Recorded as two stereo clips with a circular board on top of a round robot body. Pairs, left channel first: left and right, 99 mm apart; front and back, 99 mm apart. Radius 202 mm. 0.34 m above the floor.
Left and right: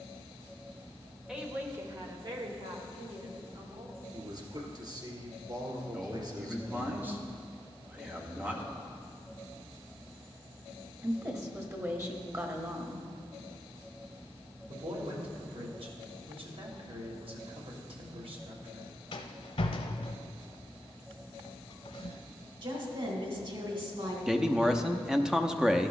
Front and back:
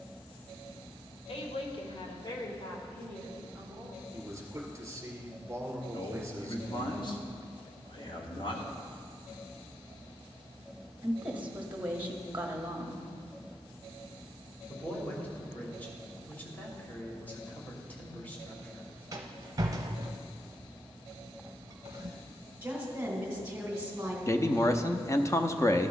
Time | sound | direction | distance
1.3 | a woman speaking | 5° right | 1.8 m
4.1 | a man speaking | 125° right | 2.5 m
5.9 | a man speaking | 25° right | 2.0 m
11.0 | a woman speaking | 120° right | 1.5 m
14.7 | a man speaking | 75° right | 2.5 m
19.1 | a rattle | 120° left | 0.6 m
22.6 | a woman speaking | 110° right | 3 m
24.3 | a man speaking | 10° right | 0.9 m